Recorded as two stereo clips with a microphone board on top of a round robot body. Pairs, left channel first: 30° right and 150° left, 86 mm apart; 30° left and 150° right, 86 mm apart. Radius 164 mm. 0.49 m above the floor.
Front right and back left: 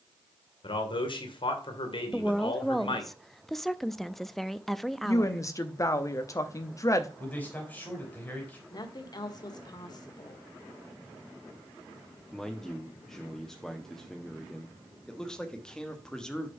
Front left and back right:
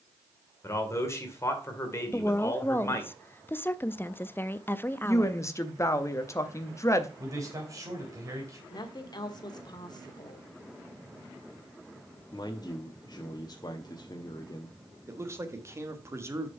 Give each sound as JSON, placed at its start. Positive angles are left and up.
{"t": 0.6, "sound": "a man speaking", "azimuth_deg": -25, "distance_m": 2.0}
{"t": 2.1, "sound": "a woman speaking", "azimuth_deg": 55, "distance_m": 0.7}
{"t": 5.0, "sound": "a woman speaking", "azimuth_deg": -5, "distance_m": 0.9}
{"t": 7.2, "sound": "a man speaking", "azimuth_deg": -100, "distance_m": 3.5}
{"t": 8.7, "sound": "a woman speaking", "azimuth_deg": 0, "distance_m": 1.7}
{"t": 12.3, "sound": "a man speaking", "azimuth_deg": 55, "distance_m": 1.0}
{"t": 15.1, "sound": "a man speaking", "azimuth_deg": -110, "distance_m": 1.5}